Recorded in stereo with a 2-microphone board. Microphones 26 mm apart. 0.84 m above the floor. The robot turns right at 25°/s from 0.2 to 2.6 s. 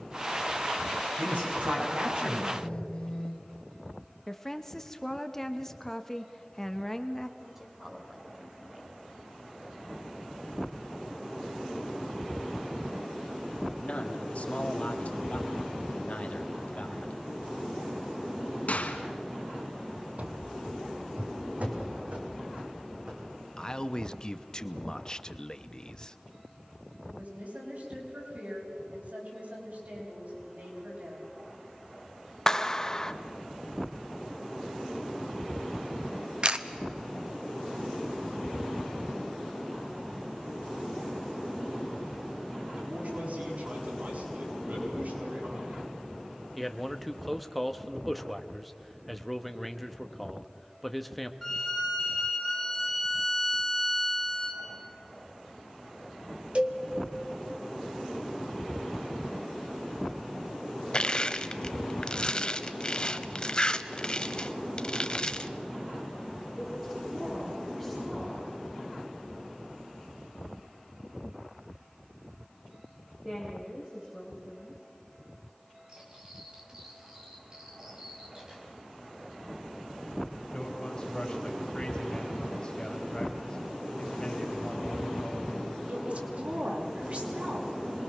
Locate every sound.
1.2 s a man speaking: 100° right, 9 m; by 2.5 s 65° right, 9 m
2.6 s a phone buzzing: 35° left (ahead or behind), 1.8 m
4.3 s a woman speaking: 15° left (ahead or behind), 1.0 m
7.4 s a woman speaking: 15° right (ahead or behind), 3.5 m
13.8 s a man speaking: 55° left (ahead or behind), 2 m
18.7 s a gunshot: 70° left (ahead or behind), 1.8 m
20.2 s running footsteps: 65° right (ahead or behind), 2.0 m; by 23.2 s 50° right (ahead or behind), 5 m
23.6 s a man speaking: 30° left (ahead or behind), 0.8 m
27.0 s a woman speaking: 75° right (ahead or behind), 6.5 m
32.5 s a clap: 20° left (ahead or behind), 0.7 m
36.4 s a camera shutter: 40° right (ahead or behind), 0.8 m
42.8 s a man speaking: 80° right, 8.5 m
46.5 s a man speaking: centre (ahead or behind), 1.1 m
51.4 s a violin: centre (ahead or behind), 4 m
56.5 s a cowbell: 45° right (ahead or behind), 1.7 m
60.9 s crushing: 35° left (ahead or behind), 0.8 m
66.6 s a woman speaking: 5° right (ahead or behind), 6.5 m
73.2 s a woman speaking: 15° right (ahead or behind), 4.5 m
75.9 s cutlery clinking: 30° right (ahead or behind), 4 m
80.5 s a man speaking: 30° left (ahead or behind), 4 m
85.9 s a woman speaking: 60° right (ahead or behind), 3 m